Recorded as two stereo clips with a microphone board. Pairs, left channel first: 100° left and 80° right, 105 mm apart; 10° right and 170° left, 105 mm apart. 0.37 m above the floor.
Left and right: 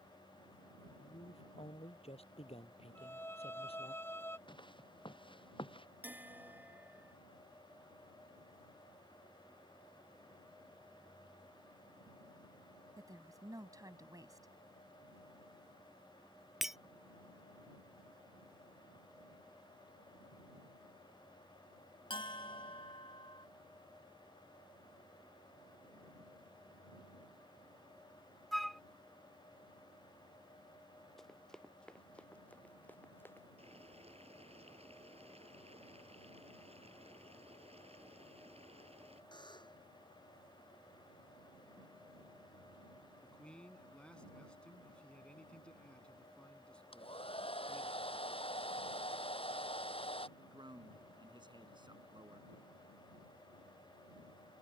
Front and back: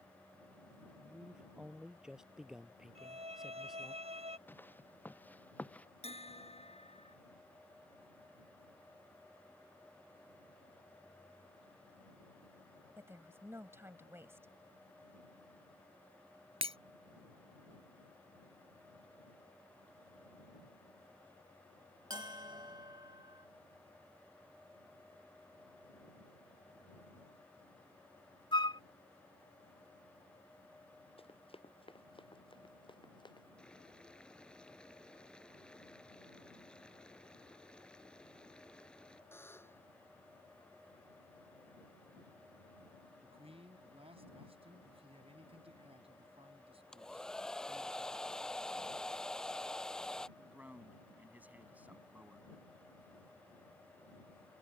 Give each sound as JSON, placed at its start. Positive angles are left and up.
{"t": 1.0, "sound": "a man speaking", "azimuth_deg": 85}
{"t": 3.0, "sound": "a violin", "azimuth_deg": 170}
{"t": 4.5, "sound": "footsteps", "azimuth_deg": 60}
{"t": 6.0, "sound": "a bell", "azimuth_deg": -5}
{"t": 13.0, "sound": "a woman speaking", "azimuth_deg": -125}
{"t": 16.6, "sound": "breaking glass", "azimuth_deg": -165}
{"t": 22.1, "sound": "a bell", "azimuth_deg": 120}
{"t": 28.5, "sound": "a flute", "azimuth_deg": 10}
{"t": 31.2, "sound": "running footsteps", "azimuth_deg": 15}
{"t": 33.6, "sound": "boiling", "azimuth_deg": -95}
{"t": 39.3, "sound": "a buzzer", "azimuth_deg": 55}
{"t": 43.2, "sound": "a man speaking", "azimuth_deg": 180}
{"t": 46.9, "sound": "a hair dryer", "azimuth_deg": 75}
{"t": 50.4, "sound": "a man speaking", "azimuth_deg": -115}